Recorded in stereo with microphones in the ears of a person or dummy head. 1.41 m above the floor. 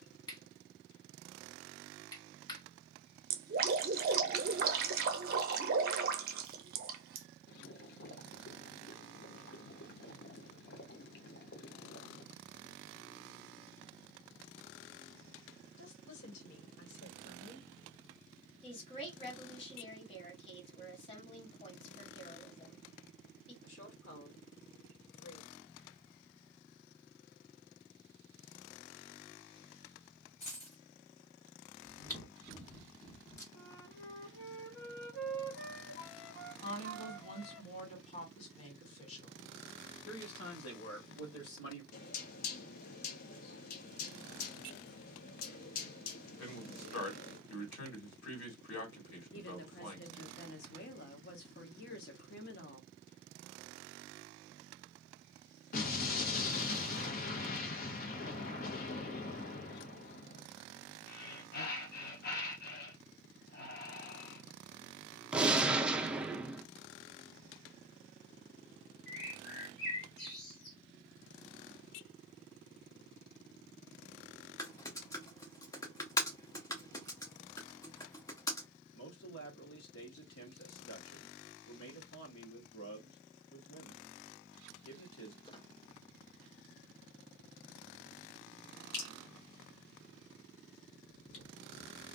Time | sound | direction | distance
0.3 | cutlery clinking | 25° left (ahead or behind) | 1.6 m
3.3 | dripping | 40° right (ahead or behind) | 0.5 m
7.5 | boiling | 55° left (ahead or behind) | 0.6 m
15.8 | a woman speaking | 60° left (ahead or behind) | 1.4 m
18.6 | a woman speaking | 30° left (ahead or behind) | 1.4 m
23.6 | a woman speaking | 65° left (ahead or behind) | 1.3 m
30.4 | a dropped coin | 50° left (ahead or behind) | 1.5 m
31.8 | chewing | 15° left (ahead or behind) | 1.0 m
33.5 | a flute | 65° left (ahead or behind) | 1.4 m
36.6 | a woman speaking | 35° left (ahead or behind) | 1.7 m
40.0 | a man speaking | 60° left (ahead or behind) | 1.1 m
41.9 | knocking | 50° left (ahead or behind) | 0.7 m
46.4 | a man speaking | 75° left (ahead or behind) | 1.5 m
49.3 | a woman speaking | 60° left (ahead or behind) | 0.8 m
55.7 | an explosion | 50° left (ahead or behind) | 0.9 m
61.1 | breathing | 50° left (ahead or behind) | 0.8 m
65.3 | a gunshot | 5° right (ahead or behind) | 0.5 m
69.1 | a bird | 55° left (ahead or behind) | 1.0 m
74.6 | typing on a keyboard | 15° left (ahead or behind) | 0.5 m
78.9 | a man speaking | 85° left | 1.1 m
85.5 | a squeak | 25° left (ahead or behind) | 0.6 m
88.9 | dripping | 55° left (ahead or behind) | 1.3 m
91.1 | chewing | 70° left (ahead or behind) | 1.0 m